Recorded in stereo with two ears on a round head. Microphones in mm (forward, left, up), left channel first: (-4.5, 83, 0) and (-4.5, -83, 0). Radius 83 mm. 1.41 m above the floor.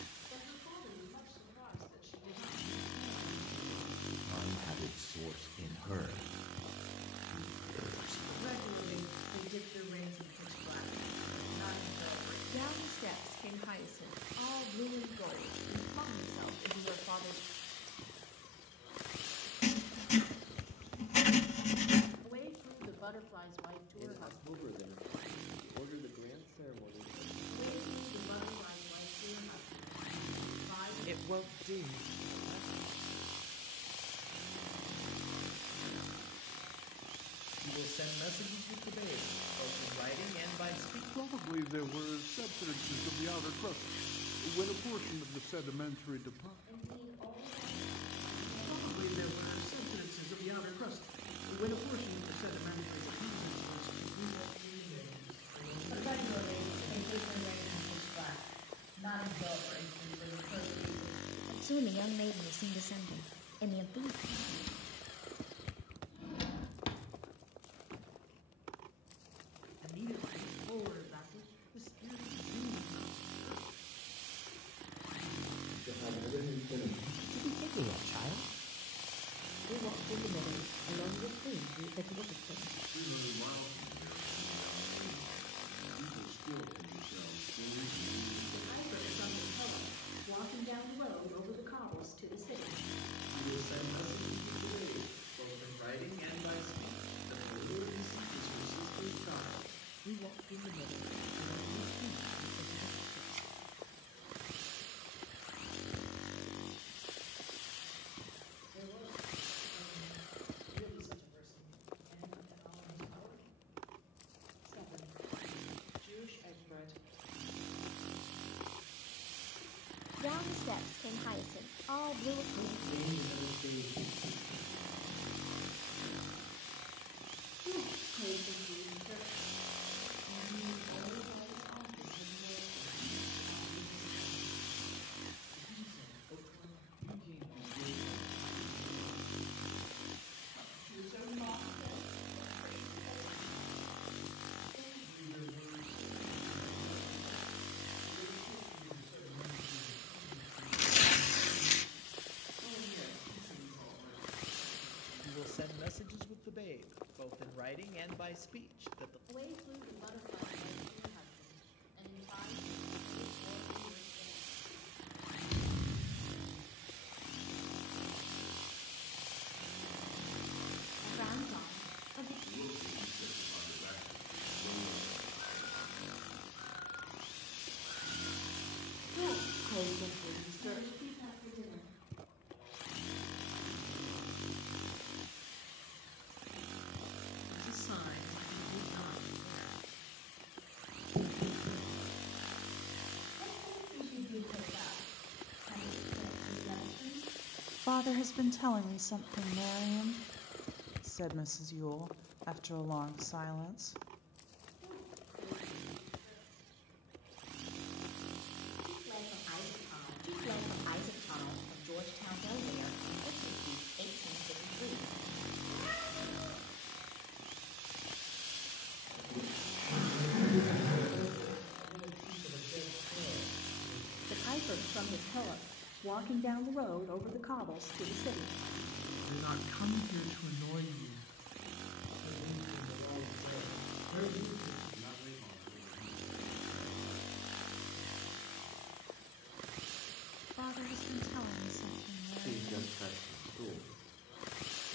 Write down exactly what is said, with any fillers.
but her father was much surprised that she did not choose him. I had its source in her. Regularly, they dipped their rings in pitch black, not in velvet. Down the steps came Hyacinth, all blue and gold, and flung herself into her father's. Away flew the butterfly's wife to in her husband. In October, then, he ordered the grand ceremony. Away flew the butterfly's wife to her husband. Five it won't do. You will send messages with the babe, both in writing and by speaking. Probably there were substances of the outer crust, when a portion of the sedimentary deposit. Indeed, all the Probably there were substances of the outer crust, when a portion of the sedimentary deposits was remote in the rings. But regularly, they dip their rings in pitch black, not in gold, for instance, or the purple eagle. Soon the young maiden was seen descending, and the enthusiasm. Immediately, forward or backward, the spirit of the dream was not disturbed. You shall have everything finished. What could you be thinking of, child? We walked through the meadows, along the stream to the thick wooded thing. Three hundred miles from here, said the young maiden. Keep it still till you sound clear and easily heard. Piper trumpet Hello, walking down the road over the cobbles to the city. We will send messages with the babe, both in writing and by speech, that the little innocent is her sister's child. We walked through the meadows, along the stream to the thick wooded thing. There was, are there men, really such a person, and, and all in his power? Seven. Jewish egg bread. Down the steps came Hyacinth, all blue. Hope gained another stage. Oh, Hyacinth breathed. Sir. Indeed, all about his office had marked for each hour of his time. Did you say Oakland? You came through good counsel, didn't you? Haven't you so marked then? A crazy old chap. Probably there were substances of the outer crust, when a portion of the sedimentary deposits was. Oh yes, he seems all right. You will send messages with the babe, both in writing and by speech, that the away flew the butterfly's wife to her husband, and in five minutes the babe bore him worse than ever. A brown doll, a big look will be set upon the baskets with no weapons. Oh, Hyacinth's ready to start. We'll keep that for dinner. It was a sign that he did not care. What fancies you do pick up? Can it Francis Levison? Father has been telling me something, Marion, said Missus Yule after a long silence. Oh, Hyacinth breathed. Sir. She fled from Isaac Tonnell. She fled from Isaac Tonnell of Georgetown, Delaware, in Christmas week, eighteen fifty-three. A little piece of a dead club, was it? The piper from his hillock, walking down the road over the cobbles to the city. I did not come here to annoy you. It would have been the Lord's day. Very useless. Do not wait longer. We're going to bed. Father has been telling me something, Marion. She's just fresh from school.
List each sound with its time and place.
0.3 s a woman speaking: 50° left (ahead or behind), 5.5 m; by 4.2 s 85° left, 2.5 m
4.3 s a man speaking: 5° right (ahead or behind), 0.9 m
8.3 s a woman speaking: 75° left (ahead or behind), 2.5 m
12.5 s a woman speaking: 50° left (ahead or behind), 1.3 m
16.4 s a zipper: 35° right (ahead or behind), 0.7 m
19.6 s writing: 40° left (ahead or behind), 0.7 m
22.2 s a woman speaking: 15° left (ahead or behind), 1.7 m
23.9 s a man speaking: 35° left (ahead or behind), 1.1 m
27.5 s a woman speaking: 60° left (ahead or behind), 3.5 m
31.1 s a woman speaking: 45° right (ahead or behind), 0.6 m
37.6 s a man speaking: 50° left (ahead or behind), 1.8 m
41.1 s a man speaking: 15° left (ahead or behind), 0.6 m
46.7 s a woman speaking: 45° left (ahead or behind), 5 m
48.7 s a man speaking: 75° left (ahead or behind), 2 m
54.1 s a woman speaking: 85° left, 4.5 m
55.9 s a woman speaking: 25° left (ahead or behind), 7 m
61.6 s a woman speaking: 55° left (ahead or behind), 0.8 m
64.2 s a drawer: 30° left (ahead or behind), 0.9 m
69.8 s a man speaking: 70° left (ahead or behind), 2 m
75.7 s a man speaking: 10° left (ahead or behind), 4 m
77.1 s a woman speaking: 15° right (ahead or behind), 0.7 m
79.7 s a woman speaking: 5° left (ahead or behind), 0.9 m
82.9 s a man speaking: 80° left, 2.5 m
88.5 s a woman speaking: 70° left (ahead or behind), 3.5 m
93.3 s a man speaking: 55° left (ahead or behind), 3.5 m
100.0 s a woman speaking: 25° left (ahead or behind), 0.9 m
103.3 s a thud: 40° right (ahead or behind), 0.8 m
108.7 s a man speaking: 25° left (ahead or behind), 6.5 m
114.7 s a woman speaking: 35° left (ahead or behind), 2.5 m
120.2 s a woman speaking: 20° left (ahead or behind), 0.6 m
122.5 s a man speaking: 55° left (ahead or behind), 2.5 m
124.0 s knocking: 10° left (ahead or behind), 1.7 m
127.6 s a woman speaking: 5° left (ahead or behind), 3.5 m
130.3 s a woman speaking: 65° left (ahead or behind), 4 m
135.6 s a man speaking: 30° left (ahead or behind), 2.5 m
140.5 s a woman speaking: 35° left (ahead or behind), 3.5 m
144.7 s a man speaking: 25° left (ahead or behind), 7.5 m
150.7 s tearing paper: 40° left (ahead or behind), 0.6 m
152.6 s a woman speaking: 55° left (ahead or behind), 2.5 m
155.2 s a man speaking: 40° left (ahead or behind), 0.8 m
159.3 s a woman speaking: 20° left (ahead or behind), 2.5 m
165.5 s a thud: 40° left (ahead or behind), 1.9 m
171.0 s a woman speaking: 35° left (ahead or behind), 2 m
172.4 s a man speaking: 45° left (ahead or behind), 3 m
175.3 s a bird: 30° left (ahead or behind), 5.5 m
179.1 s a woman speaking: 25° left (ahead or behind), 2.5 m
180.6 s a woman speaking: 50° left (ahead or behind), 4 m
187.5 s a woman speaking: 60° left (ahead or behind), 2.0 m
191.2 s knocking: 40° right (ahead or behind), 0.8 m
193.4 s a woman speaking: 25° left (ahead or behind), 7.5 m
197.9 s a woman speaking: 20° left (ahead or behind), 0.5 m
204.8 s a woman speaking: 30° left (ahead or behind), 4.5 m
208.8 s a woman speaking: 25° left (ahead or behind), 4.5 m
210.2 s a woman speaking: 25° left (ahead or behind), 2 m
215.7 s a cat meowing: 10° left (ahead or behind), 7.5 m
219.1 s laughter: 40° left (ahead or behind), 8.5 m
221.8 s a man speaking: 25° left (ahead or behind), 4 m
224.3 s a woman speaking: 15° left (ahead or behind), 1.4 m
229.2 s a woman speaking: 85° left, 1.2 m
232.2 s a man speaking: 85° left, 4.5 m
234.9 s a man speaking: 15° left (ahead or behind), 3 m
240.6 s a woman speaking: 60° left (ahead or behind), 1.0 m
242.4 s a man speaking: 10° left (ahead or behind), 1.4 m